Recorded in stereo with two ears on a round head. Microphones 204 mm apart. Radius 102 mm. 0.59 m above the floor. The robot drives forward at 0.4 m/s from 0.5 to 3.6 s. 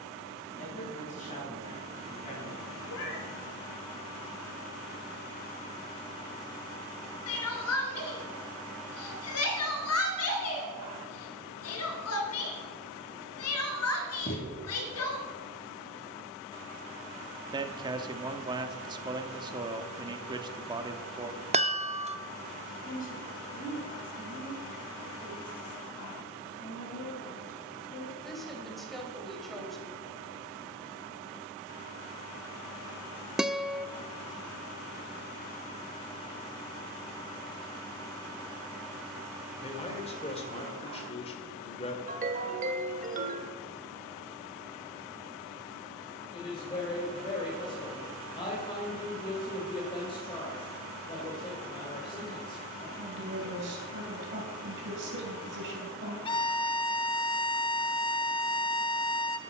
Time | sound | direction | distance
0.6 | a man speaking | 35° left (ahead or behind) | 3.5 m
2.9 | a cat meowing | 65° left (ahead or behind) | 4.5 m
7.3 | crying | 70° left (ahead or behind) | 3 m
14.2 | a thud | 40° left (ahead or behind) | 5 m
17.5 | a man speaking | 20° right (ahead or behind) | 1.0 m
21.5 | a chime | 30° right (ahead or behind) | 1.0 m
22.9 | a woman speaking | 40° left (ahead or behind) | 5 m
28.2 | a woman speaking | centre (ahead or behind) | 3 m
33.4 | a guitar | 5° right (ahead or behind) | 0.5 m
39.6 | a man speaking | 25° left (ahead or behind) | 2 m
42.1 | a ringtone | 35° right (ahead or behind) | 1.4 m
46.3 | a woman speaking | 25° left (ahead or behind) | 3 m
53.0 | a woman speaking | 55° right (ahead or behind) | 4.5 m
56.2 | a violin | 20° left (ahead or behind) | 0.9 m